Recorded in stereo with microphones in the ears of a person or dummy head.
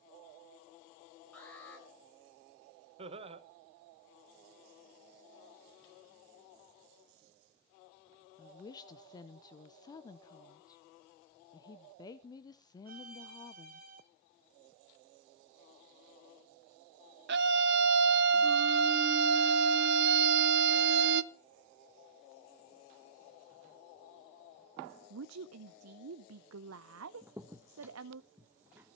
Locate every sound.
1.3 s an alarm: 20° left (ahead or behind), 7 m
3.0 s laughter: 40° right (ahead or behind), 0.8 m
8.4 s a woman speaking: 10° left (ahead or behind), 0.6 m
12.8 s a violin: 55° right (ahead or behind), 1.1 m
17.3 s a scream: 55° right (ahead or behind), 0.8 m
25.1 s a woman speaking: 90° right, 0.5 m
27.2 s a crack: centre (ahead or behind), 0.8 m